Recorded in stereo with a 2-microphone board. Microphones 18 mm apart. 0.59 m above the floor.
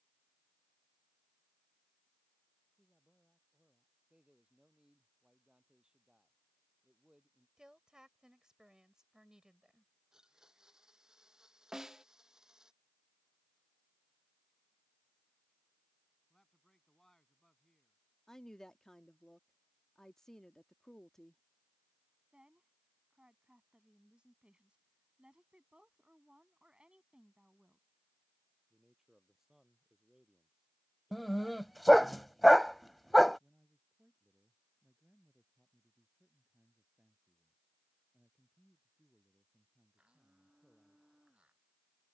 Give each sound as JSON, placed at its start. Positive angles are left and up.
{"t": 2.7, "sound": "a man speaking", "side_deg": 5}
{"t": 4.1, "sound": "a man speaking", "side_deg": -70}
{"t": 7.6, "sound": "a woman speaking", "side_deg": -45}
{"t": 10.1, "sound": "a blender", "side_deg": -40}
{"t": 11.7, "sound": "a snare drum", "side_deg": -35}
{"t": 16.3, "sound": "a man speaking", "side_deg": 15}
{"t": 18.3, "sound": "a woman speaking", "side_deg": 30}
{"t": 22.3, "sound": "a woman speaking", "side_deg": -75}
{"t": 28.7, "sound": "a man speaking", "side_deg": -30}
{"t": 31.1, "sound": "a dog barking", "side_deg": 0}
{"t": 33.4, "sound": "a man speaking", "side_deg": -55}
{"t": 40.0, "sound": "a blender", "side_deg": -90}